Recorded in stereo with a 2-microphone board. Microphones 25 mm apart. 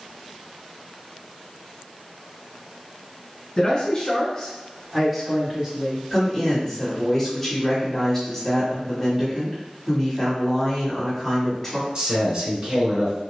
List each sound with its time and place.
3.6 s a man speaking: 25° left (ahead or behind), 1.9 m; by 6.0 s 35° right (ahead or behind), 1.6 m
6.1 s a woman speaking: 10° left (ahead or behind), 1.6 m
11.9 s a man speaking: 40° right (ahead or behind), 1.5 m